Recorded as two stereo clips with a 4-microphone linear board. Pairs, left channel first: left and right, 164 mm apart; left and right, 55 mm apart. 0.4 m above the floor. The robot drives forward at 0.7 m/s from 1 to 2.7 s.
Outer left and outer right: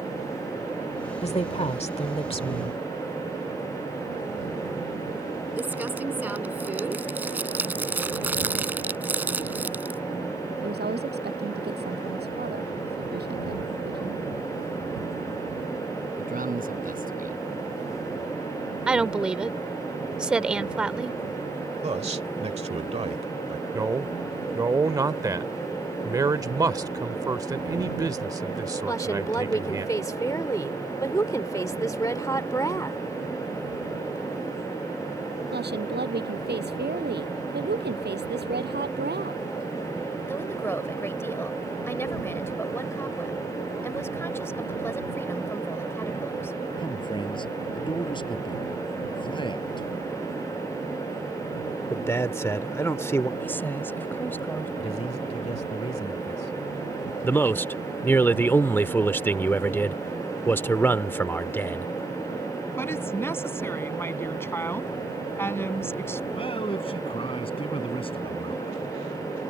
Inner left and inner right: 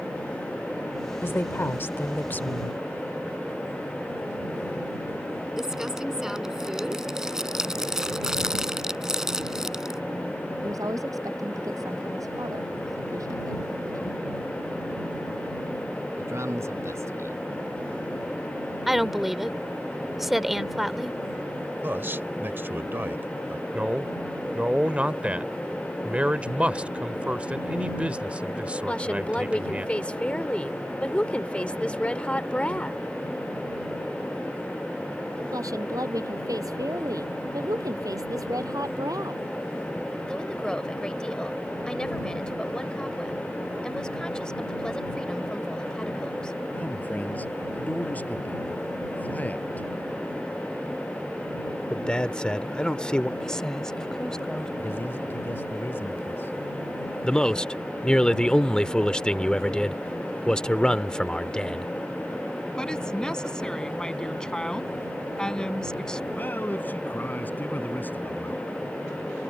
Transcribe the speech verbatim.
As they passed, their lips moved. Disgusting sound of food? I was always expecting to get something to swallow. Drums of destiny. I don't believe it, said Anne flatly. Us, next to a dike. No, no, not that. Marriage must come first in any business of this sort. Flesh and blood we can hand. face fairly, but who can face this red-hot brat? Flesh and blood we can face fairly, but who can face this red-hot brat? Though in the Grove a great deal, I never ran into but one cobweb, and was conscious of the pleasant freedom from falling caterpillars. Come, friends, the door is open. Fly out. But Dad said, I don't see what he says. Of Coast Guard is easy to guess the reason of this. The most, nearly the only foolish thing you ever did, was to run from our dead. But it's necessary, my dear child. Adams explained. Well, if she cries, give her the rest of the world.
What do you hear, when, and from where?
1.2 s a woman speaking: 40° left (ahead or behind); by 2.8 s 30° left (ahead or behind)
5.6 s crumpling: 10° right (ahead or behind)
10.6 s a woman speaking: 75° right (ahead or behind)
16.2 s a man speaking: 55° right (ahead or behind)
18.9 s a woman speaking: 5° right (ahead or behind)
21.8 s a man speaking: 40° right (ahead or behind)
23.7 s a man speaking: 20° right (ahead or behind)
28.9 s a woman speaking: 20° left (ahead or behind)
35.5 s a woman speaking: 80° right
40.3 s a woman speaking: 15° left (ahead or behind)
46.8 s a man speaking: 25° left (ahead or behind)
51.9 s a man speaking: 15° left (ahead or behind)
53.4 s a woman speaking: 10° left (ahead or behind)
54.8 s a man speaking: 40° left (ahead or behind)
57.2 s a man speaking: 15° left (ahead or behind)
62.8 s a woman speaking: 15° left (ahead or behind)
66.3 s a man speaking: 30° left (ahead or behind)